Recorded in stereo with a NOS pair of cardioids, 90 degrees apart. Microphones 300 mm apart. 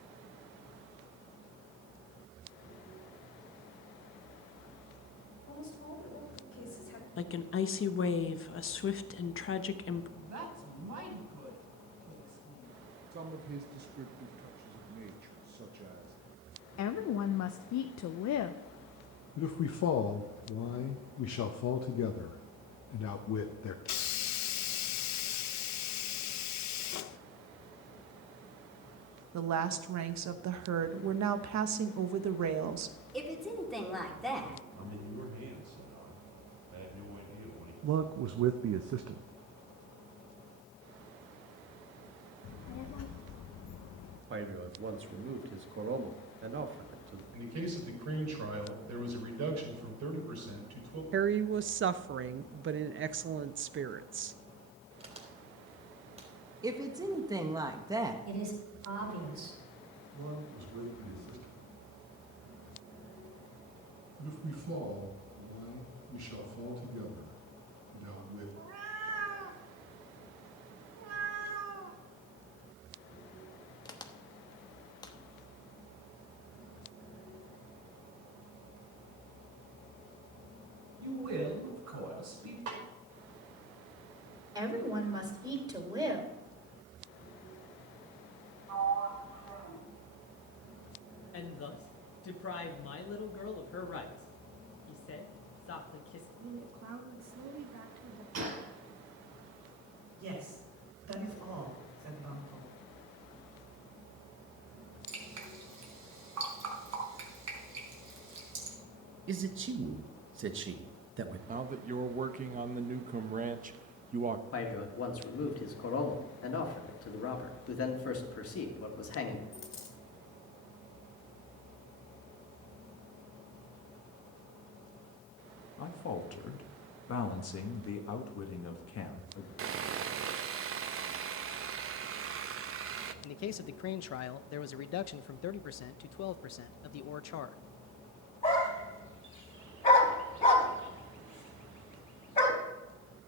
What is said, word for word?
Like an icy wave, a swift and tragic imp- That's mighty good. Some of his descriptive touches of nature, such as, everyone must eat to live. But if we fall, why, we shall fall together and outwit their... The last ranks of the herd were now passing over the rails. If it's anything like that... I'm in your hands, Sadar. I have no idea what he... Luck was with the assistant. Pyrio at once removed his Koromo and offered it to them. In the case of the Crane trial, there was a reduction from thirty percent to twelve percent. Harry was suffering, but in excellent spirits. If it's anything like that... It is obvious. Luck was with the assistant. But if we fall, why, we shall fall together and outwit. You will, of course, be... Everyone must eat to live. And thus deprive my little girl of her rights, he said, softly kissing me. The cloud went slowly back to the floor. Yes, that is all, said Bumpo. Is it you, said she, that went... Now that you're working on the Newcomb Ranch, you are... Pyrio at once removed his Koromo and offered it to the robber, who then first perceived what was hanging. I faltered, balancing the outwitting of camp. In the case of the Crane trial, there was a reduction from thirty percent to twelve percent of the ore charred.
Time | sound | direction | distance
5.5 | a woman speaking | 45° left | 2.5 m
7.2 | a woman speaking | 45° left | 1.0 m
10.2 | a woman speaking | 70° right | 6 m
13.1 | a man speaking | 35° right | 1.1 m
16.8 | a woman speaking | 65° left | 0.6 m
19.4 | a man speaking | 60° left | 0.9 m
23.9 | a hiss | 65° left | 0.6 m
29.3 | a woman speaking | 65° right | 1.1 m
33.1 | a woman speaking | straight ahead | 3 m
34.7 | a man speaking | 65° right | 5.5 m
37.8 | a man speaking | 60° right | 0.7 m
42.4 | a child speaking | 60° left | 0.8 m
44.3 | a man speaking | 40° right | 1.5 m
47.3 | a man speaking | 70° right | 5.5 m
51.1 | a woman speaking | 40° right | 0.7 m
55.0 | a crack | 20° right | 3.5 m
56.6 | a woman speaking | 10° right | 1.3 m
58.2 | a woman speaking | 60° right | 4.5 m
60.1 | a man speaking | 65° right | 4.5 m
64.2 | a man speaking | 70° right | 6 m
68.6 | a cat meowing | 60° right | 1.3 m
73.8 | a crack | 15° left | 1.0 m
81.0 | a man speaking | 65° right | 6 m
82.7 | a snare drum | 65° right | 5 m
84.5 | a woman speaking | 15° right | 3.5 m
88.7 | a sliding door | 70° right | 5.5 m
91.3 | a woman speaking | 50° left | 1.3 m
96.4 | a woman speaking | 60° right | 1.9 m
98.3 | a gunshot | 60° right | 5 m
100.2 | a man speaking | 65° right | 4.5 m
105.1 | dripping | 65° right | 4 m
109.3 | a man speaking | 40° right | 1.1 m
111.5 | a man speaking | 25° right | 1.0 m
114.5 | a man speaking | 50° left | 2 m
119.5 | a dropped coin | 60° left | 2 m
125.8 | a man speaking | 55° left | 1.2 m
129.6 | sawing | 45° right | 0.8 m
133.2 | a man speaking | 60° left | 0.6 m
138.4 | a dog barking | 20° left | 3.5 m